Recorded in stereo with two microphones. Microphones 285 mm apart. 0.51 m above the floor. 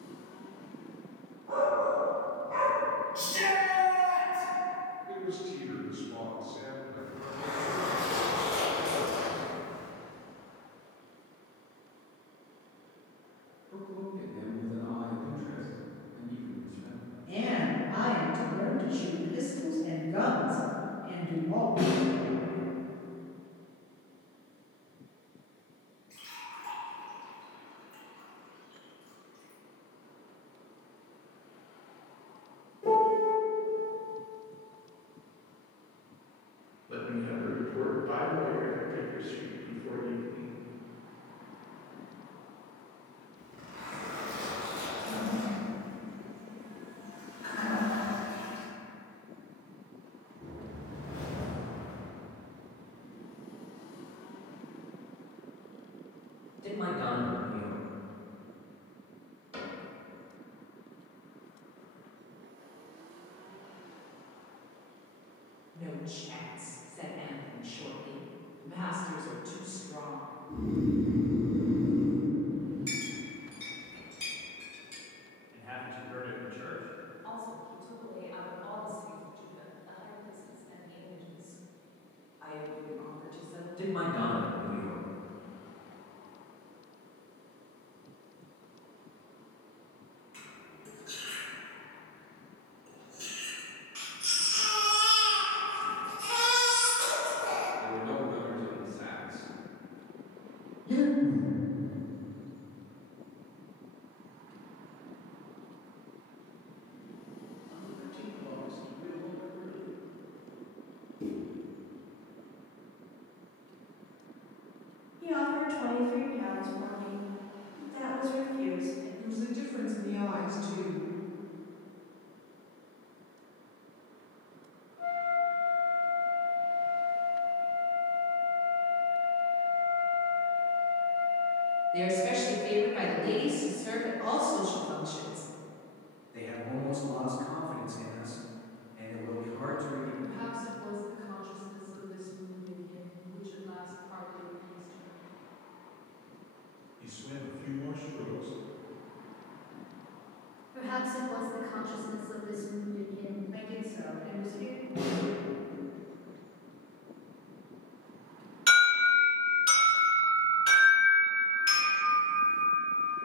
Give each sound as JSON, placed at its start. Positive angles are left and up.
{"t": 1.5, "sound": "a shout", "side_deg": -15, "distance_m": 1.0}
{"t": 3.1, "sound": "a shout", "side_deg": 25, "distance_m": 0.7}
{"t": 5.1, "sound": "a man speaking", "side_deg": -40, "distance_m": 0.9}
{"t": 7.0, "sound": "a zipper", "side_deg": -10, "distance_m": 0.8}
{"t": 13.7, "sound": "a man speaking", "side_deg": -5, "distance_m": 1.1}
{"t": 17.3, "sound": "a woman speaking", "side_deg": 20, "distance_m": 0.7}
{"t": 21.8, "sound": "a snare drum", "side_deg": 35, "distance_m": 1.4}
{"t": 26.1, "sound": "a splash", "side_deg": 55, "distance_m": 1.1}
{"t": 32.8, "sound": "a piano", "side_deg": 25, "distance_m": 0.5}
{"t": 36.9, "sound": "a man speaking", "side_deg": 35, "distance_m": 1.3}
{"t": 43.4, "sound": "a zipper", "side_deg": -30, "distance_m": 0.5}
{"t": 45.0, "sound": "a toilet flushing", "side_deg": 70, "distance_m": 1.0}
{"t": 50.4, "sound": "a whoosh", "side_deg": 45, "distance_m": 1.1}
{"t": 56.6, "sound": "a man speaking", "side_deg": 25, "distance_m": 1.1}
{"t": 59.5, "sound": "a cupboard door", "side_deg": -20, "distance_m": 0.9}
{"t": 65.7, "sound": "a woman speaking", "side_deg": 5, "distance_m": 0.9}
{"t": 70.5, "sound": "snoring", "side_deg": 5, "distance_m": 0.6}
{"t": 72.9, "sound": "a clink", "side_deg": -50, "distance_m": 1.2}
{"t": 75.5, "sound": "a man speaking", "side_deg": -5, "distance_m": 0.7}
{"t": 77.2, "sound": "a woman speaking", "side_deg": 20, "distance_m": 1.2}
{"t": 82.4, "sound": "a woman speaking", "side_deg": 5, "distance_m": 1.0}
{"t": 83.8, "sound": "a man speaking", "side_deg": 15, "distance_m": 0.7}
{"t": 90.3, "sound": "cutlery clinking", "side_deg": -50, "distance_m": 1.4}
{"t": 94.0, "sound": "a baby crying", "side_deg": -50, "distance_m": 0.6}
{"t": 97.8, "sound": "a man speaking", "side_deg": -10, "distance_m": 0.8}
{"t": 100.9, "sound": "breathing", "side_deg": 20, "distance_m": 0.7}
{"t": 107.7, "sound": "a man speaking", "side_deg": 15, "distance_m": 0.9}
{"t": 111.2, "sound": "a zipper", "side_deg": 45, "distance_m": 1.3}
{"t": 115.2, "sound": "a woman speaking", "side_deg": -30, "distance_m": 1.6}
{"t": 119.2, "sound": "a woman speaking", "side_deg": -20, "distance_m": 0.7}
{"t": 125.0, "sound": "a flute", "side_deg": 65, "distance_m": 0.5}
{"t": 131.9, "sound": "a woman speaking", "side_deg": 0, "distance_m": 0.8}
{"t": 136.3, "sound": "a man speaking", "side_deg": 5, "distance_m": 0.8}
{"t": 140.2, "sound": "a woman speaking", "side_deg": -15, "distance_m": 0.8}
{"t": 147.0, "sound": "a man speaking", "side_deg": -25, "distance_m": 0.8}
{"t": 150.7, "sound": "a woman speaking", "side_deg": -5, "distance_m": 0.9}
{"t": 153.5, "sound": "a woman speaking", "side_deg": -40, "distance_m": 1.4}
{"t": 154.9, "sound": "a snare drum", "side_deg": -40, "distance_m": 1.3}
{"t": 158.7, "sound": "an alarm", "side_deg": -30, "distance_m": 1.8}